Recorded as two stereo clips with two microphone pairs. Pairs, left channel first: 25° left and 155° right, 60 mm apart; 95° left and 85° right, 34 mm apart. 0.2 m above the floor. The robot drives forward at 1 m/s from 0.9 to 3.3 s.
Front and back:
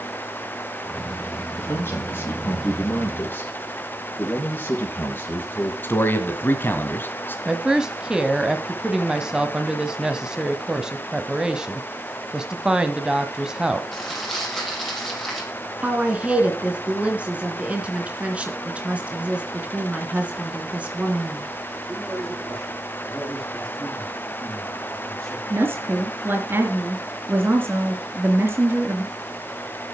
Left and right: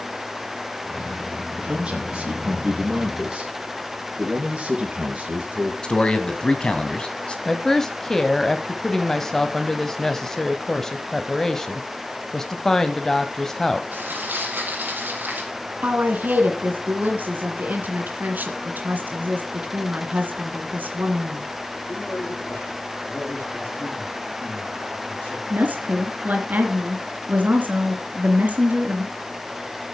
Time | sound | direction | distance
1.6 | a man speaking | 25° right | 6.5 m
5.8 | a man speaking | 50° left | 2 m
7.5 | a woman speaking | 150° left | 1.1 m
13.9 | crumpling | 65° right | 5 m
15.8 | a woman speaking | 90° right | 1.9 m
21.9 | a man speaking | 110° left | 8 m
25.5 | a woman speaking | 110° right | 3 m